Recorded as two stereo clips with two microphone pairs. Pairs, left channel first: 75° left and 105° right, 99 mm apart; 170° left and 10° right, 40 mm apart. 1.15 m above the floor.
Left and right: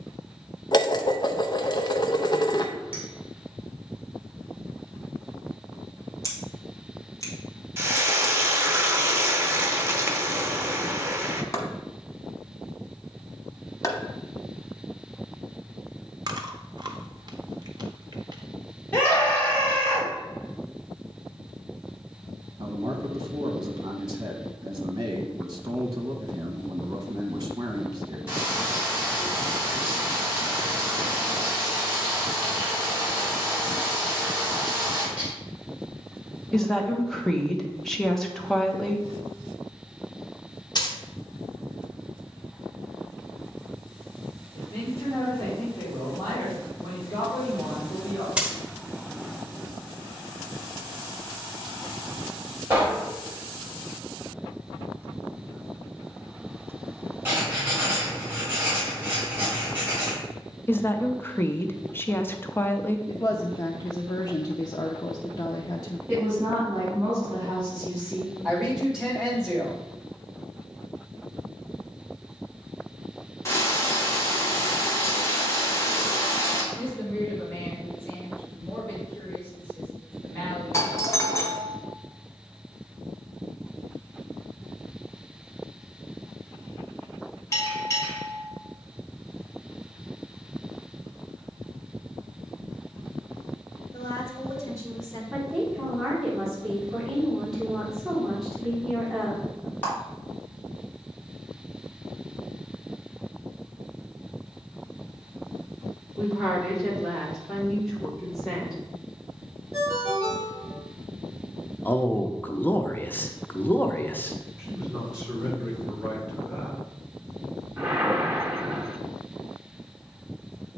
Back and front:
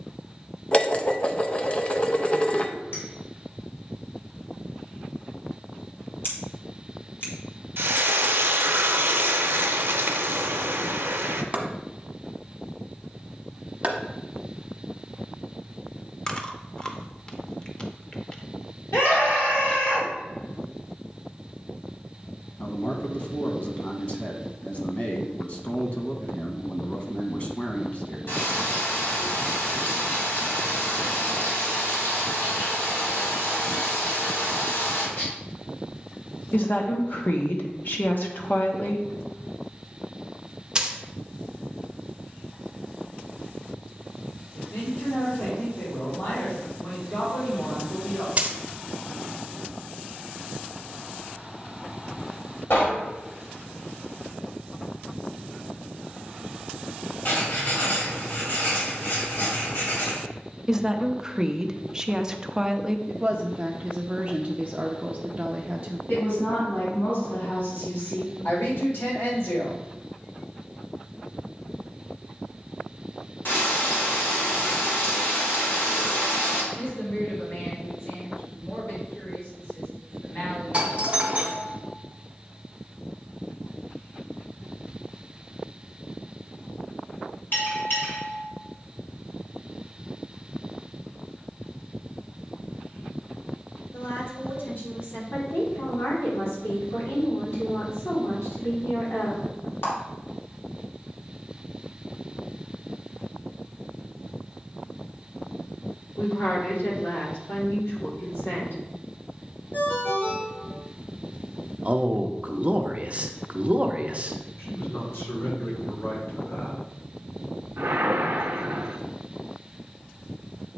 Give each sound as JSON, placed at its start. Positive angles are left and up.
{"t": 0.7, "sound": "dishes clattering", "azimuth_deg": 115, "distance_m": 0.5}
{"t": 2.9, "sound": "a clink", "azimuth_deg": 145, "distance_m": 2.5}
{"t": 6.2, "sound": "scissors", "azimuth_deg": 135, "distance_m": 1.6}
{"t": 7.8, "sound": "frying", "azimuth_deg": -40, "distance_m": 0.7}
{"t": 11.5, "sound": "chopping", "azimuth_deg": 35, "distance_m": 1.0}
{"t": 16.3, "sound": "chewing", "azimuth_deg": -135, "distance_m": 0.7}
{"t": 18.9, "sound": "a scream", "azimuth_deg": 150, "distance_m": 2.5}
{"t": 22.6, "sound": "a man speaking", "azimuth_deg": -150, "distance_m": 1.3}
{"t": 28.3, "sound": "frying", "azimuth_deg": -170, "distance_m": 2.5}
{"t": 35.2, "sound": "dishes clattering", "azimuth_deg": -175, "distance_m": 2.5}
{"t": 36.5, "sound": "a woman speaking", "azimuth_deg": 165, "distance_m": 1.0}
{"t": 40.8, "sound": "a dropped coin", "azimuth_deg": 55, "distance_m": 0.7}
{"t": 44.5, "sound": "a man speaking", "azimuth_deg": 155, "distance_m": 3.0}
{"t": 48.4, "sound": "a dropped coin", "azimuth_deg": -35, "distance_m": 1.0}
{"t": 52.7, "sound": "knocking", "azimuth_deg": -175, "distance_m": 2.5}
{"t": 57.2, "sound": "writing", "azimuth_deg": -170, "distance_m": 2.5}
{"t": 60.7, "sound": "a woman speaking", "azimuth_deg": 45, "distance_m": 0.5}
{"t": 63.1, "sound": "a woman speaking", "azimuth_deg": 45, "distance_m": 0.5}
{"t": 66.1, "sound": "a woman speaking", "azimuth_deg": -175, "distance_m": 3.5}
{"t": 68.4, "sound": "a woman speaking", "azimuth_deg": 175, "distance_m": 3.5}
{"t": 73.5, "sound": "frying", "azimuth_deg": 140, "distance_m": 1.5}
{"t": 76.7, "sound": "a woman speaking", "azimuth_deg": 150, "distance_m": 3.0}
{"t": 80.7, "sound": "a doorbell", "azimuth_deg": 35, "distance_m": 0.9}
{"t": 87.5, "sound": "a bell", "azimuth_deg": 135, "distance_m": 2.5}
{"t": 93.9, "sound": "a woman speaking", "azimuth_deg": 140, "distance_m": 2.5}
{"t": 95.3, "sound": "a woman speaking", "azimuth_deg": 170, "distance_m": 3.0}
{"t": 99.8, "sound": "a clap", "azimuth_deg": 155, "distance_m": 2.5}
{"t": 106.2, "sound": "a woman speaking", "azimuth_deg": 165, "distance_m": 2.5}
{"t": 109.7, "sound": "a ringtone", "azimuth_deg": -160, "distance_m": 3.0}
{"t": 111.8, "sound": "a man speaking", "azimuth_deg": 20, "distance_m": 0.6}
{"t": 114.6, "sound": "a man speaking", "azimuth_deg": 175, "distance_m": 2.5}
{"t": 117.8, "sound": "a whoosh", "azimuth_deg": -40, "distance_m": 0.6}